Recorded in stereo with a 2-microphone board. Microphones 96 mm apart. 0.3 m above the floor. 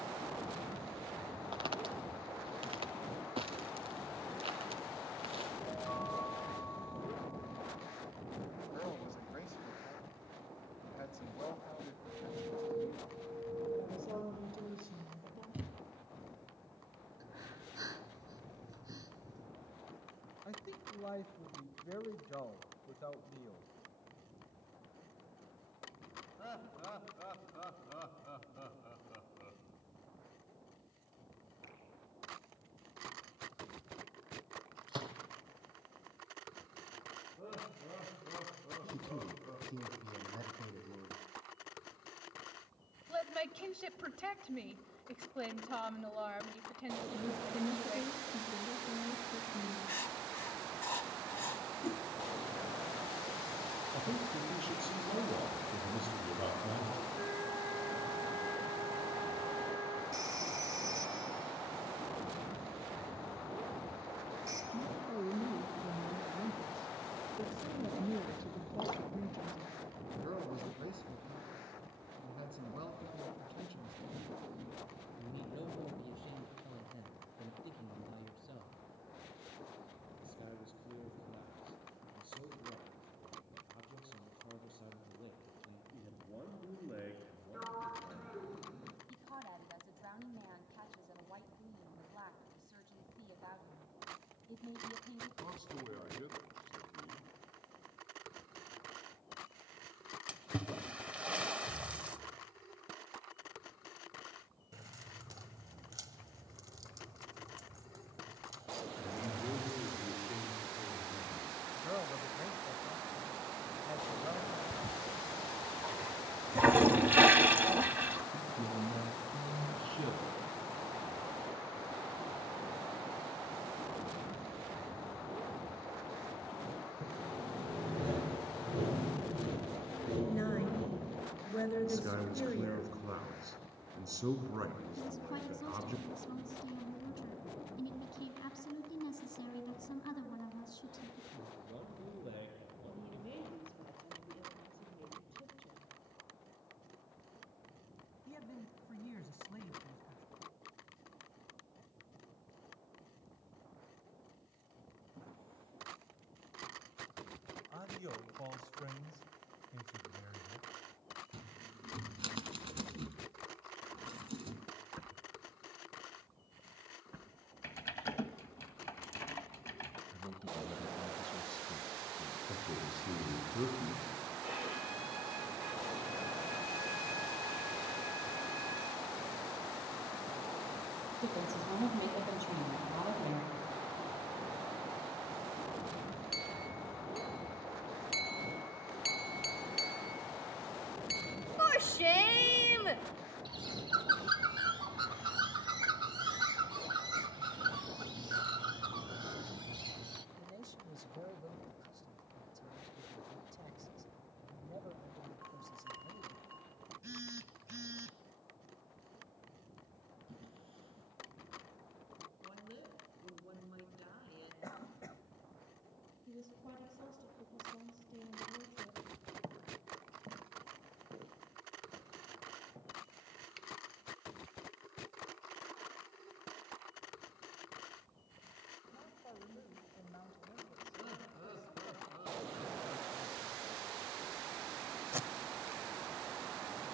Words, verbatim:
Earl was a graceful cat who had some well-founded pretensions. I think life would be very dull without meals. He too seems to be a meditative lord. Let my kinship protect me, exclaimed Tom in alarm. He pretended to move away. I think the kinship sees no one with a mystery about magic. Not far removed from Mount Olympus, but somewhat nearer to the desert regions of... Earl was a graceful cat, and he had some well-founded pretensions to be. You need no more be ashamed of telling him than of thinking them by yourself. The sky was clear of clouds, and so bright that objects on the farther side of the lake between... He had one blue leg and one blue. He caught at it as a drowning man catches at a white gleam in the black of the surging sea about him. It may be a painted... That's the way I did it, said he. You need no more be ashamed of telling him. Earl was a graceful cat, and he had some well-founded... You're my kinship. Whether the sky was clear of clouds, and so bright was the light that object... This long stay underwater, and it became absolutely necessary that some other one of us should take it. He had one blue leg and one... In the amazing spasm of the impulsive nature Tifja. He had been for years a slave to his passion. Addio, false friends, answered the marionette. I vote that we have the officer of state go. After the slew of turkeys. Difference is one of makeup and training, not of merit. For shame! The nation was very little accustomed at that time to the burden of taxes, and he never opened their purses in any way. Why live when one might die and... He was quite exhausted with his long stay underwater. Not far removed from Mount Olympus.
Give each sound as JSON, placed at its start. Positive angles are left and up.
{"t": 1.5, "sound": "footsteps", "side_deg": -60, "distance_m": 2.5}
{"t": 5.6, "sound": "a chime", "side_deg": 5, "distance_m": 1.6}
{"t": 8.6, "sound": "a man speaking", "side_deg": 30, "distance_m": 1.9}
{"t": 12.1, "sound": "an alarm", "side_deg": -15, "distance_m": 2.5}
{"t": 13.8, "sound": "a woman speaking", "side_deg": -60, "distance_m": 8.0}
{"t": 15.5, "sound": "a thud", "side_deg": -15, "distance_m": 1.0}
{"t": 17.2, "sound": "breathing", "side_deg": -40, "distance_m": 1.3}
{"t": 20.4, "sound": "a man speaking", "side_deg": 35, "distance_m": 1.1}
{"t": 26.4, "sound": "laughter", "side_deg": 5, "distance_m": 2.0}
{"t": 31.6, "sound": "a finger snap", "side_deg": -35, "distance_m": 3.5}
{"t": 34.9, "sound": "a gunshot", "side_deg": -55, "distance_m": 2.5}
{"t": 37.4, "sound": "laughter", "side_deg": -25, "distance_m": 9.0}
{"t": 38.8, "sound": "a man speaking", "side_deg": -45, "distance_m": 2.0}
{"t": 43.1, "sound": "a woman speaking", "side_deg": -10, "distance_m": 1.1}
{"t": 47.1, "sound": "a woman speaking", "side_deg": -30, "distance_m": 4.5}
{"t": 49.9, "sound": "writing", "side_deg": 25, "distance_m": 1.3}
{"t": 51.8, "sound": "a whoosh", "side_deg": 30, "distance_m": 1.1}
{"t": 53.9, "sound": "a man speaking", "side_deg": -80, "distance_m": 9.5}
{"t": 57.1, "sound": "a flute", "side_deg": -35, "distance_m": 5.5}
{"t": 60.1, "sound": "a phone ringing", "side_deg": -35, "distance_m": 4.0}
{"t": 64.7, "sound": "a woman speaking", "side_deg": -40, "distance_m": 5.0}
{"t": 68.8, "sound": "dripping", "side_deg": 45, "distance_m": 0.7}
{"t": 70.1, "sound": "a man speaking", "side_deg": -70, "distance_m": 3.5}
{"t": 75.2, "sound": "a man speaking", "side_deg": -45, "distance_m": 4.5}
{"t": 80.2, "sound": "a man speaking", "side_deg": -60, "distance_m": 6.0}
{"t": 85.9, "sound": "a man speaking", "side_deg": -25, "distance_m": 4.0}
{"t": 87.5, "sound": "a sliding door", "side_deg": -10, "distance_m": 6.0}
{"t": 89.1, "sound": "a woman speaking", "side_deg": -45, "distance_m": 2.0}
{"t": 95.4, "sound": "a man speaking", "side_deg": -55, "distance_m": 3.0}
{"t": 100.3, "sound": "a splash", "side_deg": -15, "distance_m": 1.2}
{"t": 101.7, "sound": "a thud", "side_deg": -45, "distance_m": 4.5}
{"t": 104.7, "sound": "keys jangling", "side_deg": -40, "distance_m": 1.0}
{"t": 109.0, "sound": "a man speaking", "side_deg": -25, "distance_m": 7.0}
{"t": 111.8, "sound": "a man speaking", "side_deg": -20, "distance_m": 1.2}
{"t": 114.7, "sound": "a toilet flushing", "side_deg": -20, "distance_m": 0.6}
{"t": 118.3, "sound": "a man speaking", "side_deg": -70, "distance_m": 4.5}
{"t": 127.0, "sound": "sawing", "side_deg": -60, "distance_m": 6.0}
{"t": 130.3, "sound": "a woman speaking", "side_deg": 25, "distance_m": 5.5}
{"t": 131.8, "sound": "a man speaking", "side_deg": -40, "distance_m": 4.0}
{"t": 135.0, "sound": "a woman speaking", "side_deg": 45, "distance_m": 2.5}
{"t": 141.3, "sound": "a man speaking", "side_deg": -75, "distance_m": 5.5}
{"t": 142.8, "sound": "a woman speaking", "side_deg": -75, "distance_m": 7.0}
{"t": 148.3, "sound": "a man speaking", "side_deg": 20, "distance_m": 2.0}
{"t": 155.2, "sound": "a drawer", "side_deg": -65, "distance_m": 5.5}
{"t": 157.7, "sound": "a man speaking", "side_deg": -40, "distance_m": 1.3}
{"t": 161.3, "sound": "a cupboard door", "side_deg": -75, "distance_m": 1.3}
{"t": 165.0, "sound": "a drawer", "side_deg": -25, "distance_m": 1.6}
{"t": 167.6, "sound": "typing on a keyboard", "side_deg": 30, "distance_m": 1.7}
{"t": 170.1, "sound": "a man speaking", "side_deg": 10, "distance_m": 1.3}
{"t": 172.5, "sound": "a man speaking", "side_deg": -75, "distance_m": 8.0}
{"t": 174.4, "sound": "a violin", "side_deg": -15, "distance_m": 6.5}
{"t": 181.2, "sound": "a woman speaking", "side_deg": -35, "distance_m": 6.5}
{"t": 186.3, "sound": "a clink", "side_deg": 0, "distance_m": 3.0}
{"t": 191.6, "sound": "a shout", "side_deg": 25, "distance_m": 1.2}
{"t": 193.4, "sound": "a bird", "side_deg": -50, "distance_m": 0.6}
{"t": 200.4, "sound": "a man speaking", "side_deg": -40, "distance_m": 1.3}
{"t": 205.4, "sound": "a doorbell", "side_deg": -25, "distance_m": 4.5}
{"t": 207.0, "sound": "a phone buzzing", "side_deg": -30, "distance_m": 0.7}
{"t": 210.3, "sound": "a drawer", "side_deg": -75, "distance_m": 2.0}
{"t": 212.4, "sound": "a woman speaking", "side_deg": -65, "distance_m": 4.0}
{"t": 214.6, "sound": "a cough", "side_deg": 35, "distance_m": 1.3}
{"t": 216.3, "sound": "a woman speaking", "side_deg": -40, "distance_m": 8.5}
{"t": 219.4, "sound": "footsteps", "side_deg": -35, "distance_m": 1.5}
{"t": 223.6, "sound": "a finger snap", "side_deg": 0, "distance_m": 1.1}
{"t": 228.9, "sound": "a woman speaking", "side_deg": 45, "distance_m": 1.6}
{"t": 231.0, "sound": "laughter", "side_deg": -65, "distance_m": 4.0}
{"t": 235.1, "sound": "tape being pulled", "side_deg": -25, "distance_m": 1.3}